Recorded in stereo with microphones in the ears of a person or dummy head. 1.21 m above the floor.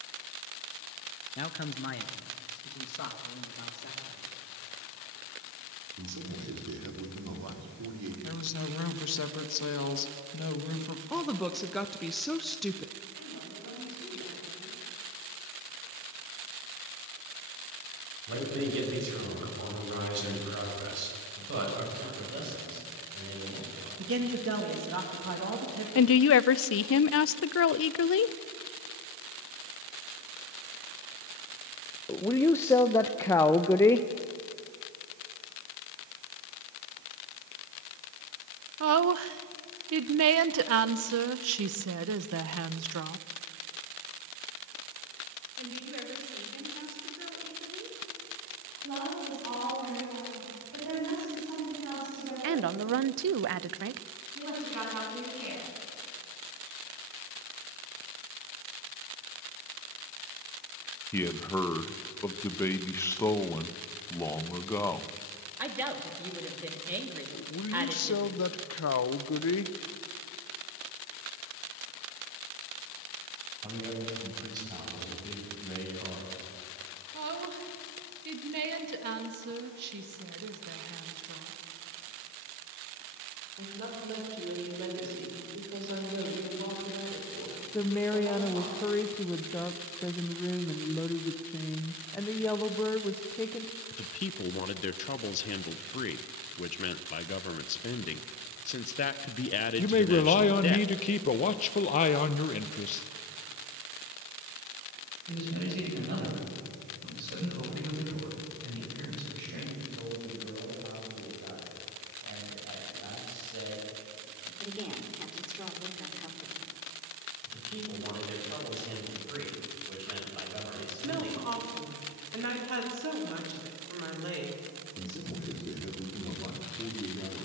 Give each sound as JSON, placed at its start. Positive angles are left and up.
{"t": 1.4, "sound": "a man speaking", "side_deg": 25, "distance_m": 0.6}
{"t": 6.0, "sound": "a man speaking", "side_deg": -85, "distance_m": 2.5}
{"t": 8.2, "sound": "a woman speaking", "side_deg": 70, "distance_m": 1.6}
{"t": 11.1, "sound": "a woman speaking", "side_deg": 5, "distance_m": 0.7}
{"t": 13.1, "sound": "a woman speaking", "side_deg": -70, "distance_m": 8.0}
{"t": 18.3, "sound": "a man speaking", "side_deg": -65, "distance_m": 5.5}
{"t": 22.0, "sound": "a man speaking", "side_deg": -45, "distance_m": 4.5}
{"t": 24.0, "sound": "a man speaking", "side_deg": -70, "distance_m": 2.5}
{"t": 25.9, "sound": "a woman speaking", "side_deg": 60, "distance_m": 0.5}
{"t": 32.1, "sound": "a man speaking", "side_deg": 20, "distance_m": 0.6}
{"t": 38.8, "sound": "a woman speaking", "side_deg": -70, "distance_m": 0.7}
{"t": 45.6, "sound": "a woman speaking", "side_deg": -50, "distance_m": 4.5}
{"t": 48.8, "sound": "a woman speaking", "side_deg": -75, "distance_m": 7.0}
{"t": 52.4, "sound": "a woman speaking", "side_deg": -65, "distance_m": 0.6}
{"t": 54.4, "sound": "a woman speaking", "side_deg": -55, "distance_m": 9.5}
{"t": 61.1, "sound": "a man speaking", "side_deg": 10, "distance_m": 0.7}
{"t": 65.6, "sound": "a woman speaking", "side_deg": -10, "distance_m": 2.5}
{"t": 67.3, "sound": "a man speaking", "side_deg": 70, "distance_m": 0.8}
{"t": 73.6, "sound": "a man speaking", "side_deg": -20, "distance_m": 8.0}
{"t": 77.1, "sound": "a woman speaking", "side_deg": -50, "distance_m": 2.0}
{"t": 83.6, "sound": "a woman speaking", "side_deg": -55, "distance_m": 5.0}
{"t": 87.7, "sound": "a woman speaking", "side_deg": 10, "distance_m": 0.8}
{"t": 93.9, "sound": "a man speaking", "side_deg": 40, "distance_m": 0.7}
{"t": 99.8, "sound": "a man speaking", "side_deg": 40, "distance_m": 0.6}
{"t": 105.3, "sound": "a man speaking", "side_deg": -50, "distance_m": 7.0}
{"t": 109.8, "sound": "a man speaking", "side_deg": -85, "distance_m": 7.0}
{"t": 114.6, "sound": "a woman speaking", "side_deg": -5, "distance_m": 4.0}
{"t": 117.4, "sound": "a man speaking", "side_deg": -55, "distance_m": 7.0}
{"t": 120.8, "sound": "a woman speaking", "side_deg": -65, "distance_m": 4.0}
{"t": 125.0, "sound": "a man speaking", "side_deg": 20, "distance_m": 3.0}